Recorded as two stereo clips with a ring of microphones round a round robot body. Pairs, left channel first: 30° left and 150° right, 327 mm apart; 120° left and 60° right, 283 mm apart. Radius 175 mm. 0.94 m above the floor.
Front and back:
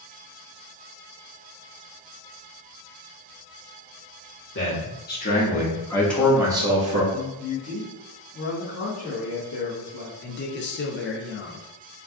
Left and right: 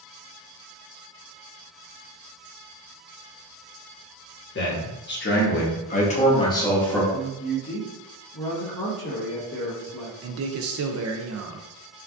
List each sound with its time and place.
4.5 s a man speaking: 80° left, 1.3 m; by 7.0 s 150° right, 0.8 m
7.1 s a man speaking: 75° left, 1.4 m
10.2 s a man speaking: 25° right, 0.5 m